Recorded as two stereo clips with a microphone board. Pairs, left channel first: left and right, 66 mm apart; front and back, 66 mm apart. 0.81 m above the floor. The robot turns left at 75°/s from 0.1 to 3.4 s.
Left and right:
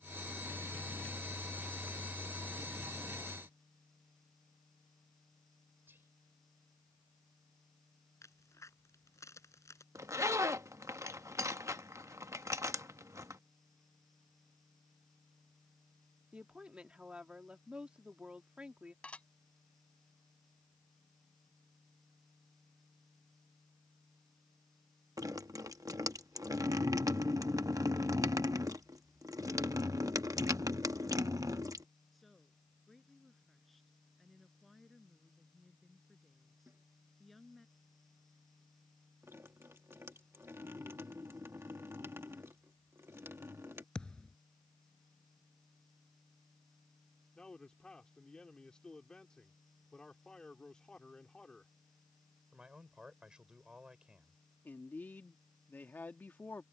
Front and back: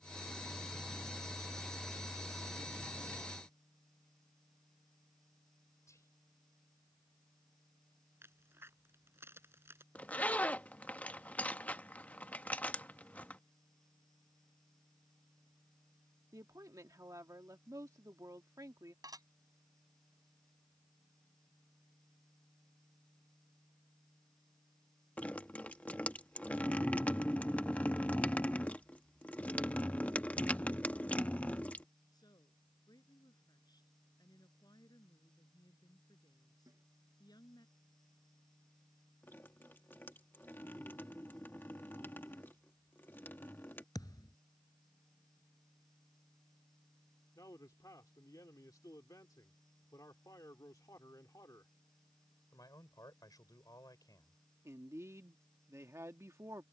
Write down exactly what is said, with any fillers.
The appointment, however, left most of the world frankly So, greatly refreshed, and in a quieter mood than he had been for days, the young man Now it has passed, and the enemy is still advancing, but our fire grows hotter and hotter. For my own part, I shall do all I can. Indeed, they had before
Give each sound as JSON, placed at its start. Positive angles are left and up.
{"t": 5.9, "sound": "whispering", "azimuth_deg": -35}
{"t": 8.2, "sound": "a crack", "azimuth_deg": 130}
{"t": 9.9, "sound": "a zipper", "azimuth_deg": -65}
{"t": 16.3, "sound": "a woman speaking", "azimuth_deg": -160}
{"t": 19.0, "sound": "dishes clattering", "azimuth_deg": 160}
{"t": 25.2, "sound": "dripping", "azimuth_deg": -65}
{"t": 32.1, "sound": "a woman speaking", "azimuth_deg": 0}
{"t": 36.7, "sound": "a snare drum", "azimuth_deg": -145}
{"t": 39.2, "sound": "dripping", "azimuth_deg": -50}
{"t": 44.0, "sound": "a thud", "azimuth_deg": 15}
{"t": 47.4, "sound": "a man speaking", "azimuth_deg": 15}
{"t": 52.5, "sound": "a man speaking", "azimuth_deg": -15}
{"t": 54.6, "sound": "a man speaking", "azimuth_deg": 145}